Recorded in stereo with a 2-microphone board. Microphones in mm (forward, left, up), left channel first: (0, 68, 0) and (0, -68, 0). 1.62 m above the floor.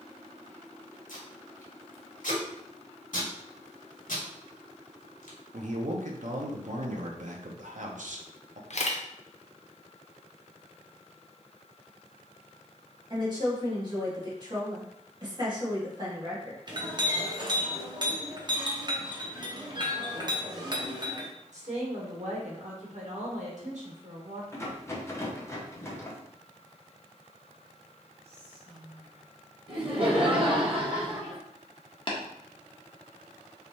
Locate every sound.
1.1 s tape being pulled: 70° left (ahead or behind), 1.4 m
5.5 s a man speaking: 65° right (ahead or behind), 0.7 m
8.7 s a camera shutter: 55° left (ahead or behind), 0.6 m
13.1 s a woman speaking: 30° right (ahead or behind), 1.7 m
16.7 s a clink: 35° right (ahead or behind), 0.7 m
21.5 s a woman speaking: 60° right (ahead or behind), 1.3 m
24.5 s a rattle: 20° left (ahead or behind), 0.7 m
28.2 s whispering: 45° right (ahead or behind), 0.9 m
29.7 s laughter: 40° right (ahead or behind), 1.2 m
32.1 s tapping: 35° left (ahead or behind), 0.8 m